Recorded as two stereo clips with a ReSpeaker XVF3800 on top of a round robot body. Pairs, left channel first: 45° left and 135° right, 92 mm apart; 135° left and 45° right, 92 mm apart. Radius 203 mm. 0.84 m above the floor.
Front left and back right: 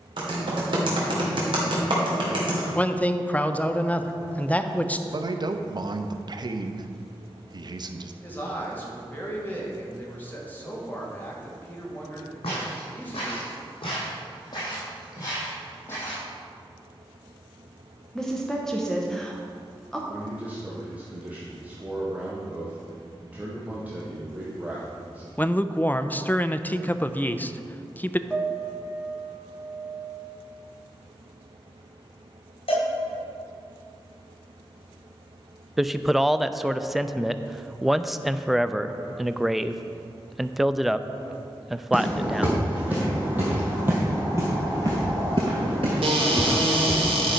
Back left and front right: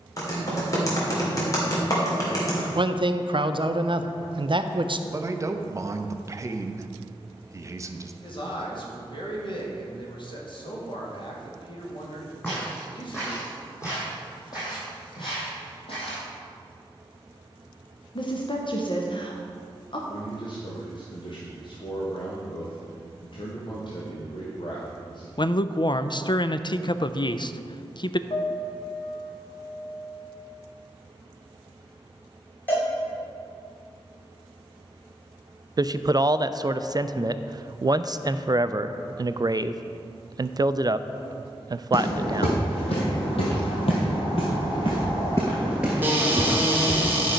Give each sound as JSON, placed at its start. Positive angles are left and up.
{"t": 0.2, "sound": "typing on a keyboard", "azimuth_deg": -170, "distance_m": 2.0}
{"t": 2.8, "sound": "a man speaking", "azimuth_deg": -30, "distance_m": 0.6}
{"t": 5.1, "sound": "a man speaking", "azimuth_deg": -100, "distance_m": 0.8}
{"t": 8.2, "sound": "a man speaking", "azimuth_deg": 115, "distance_m": 2.5}
{"t": 12.4, "sound": "footsteps", "azimuth_deg": 65, "distance_m": 3.5}
{"t": 18.1, "sound": "a woman speaking", "azimuth_deg": 130, "distance_m": 1.2}
{"t": 20.1, "sound": "a man speaking", "azimuth_deg": 155, "distance_m": 1.7}
{"t": 25.4, "sound": "a man speaking", "azimuth_deg": 115, "distance_m": 0.5}
{"t": 28.3, "sound": "a piano", "azimuth_deg": 145, "distance_m": 1.6}
{"t": 32.7, "sound": "a cowbell", "azimuth_deg": 65, "distance_m": 1.7}
{"t": 35.8, "sound": "a man speaking", "azimuth_deg": -50, "distance_m": 0.5}
{"t": 41.9, "sound": "footsteps", "azimuth_deg": 150, "distance_m": 2.5}
{"t": 46.0, "sound": "a cupboard door", "azimuth_deg": -115, "distance_m": 1.1}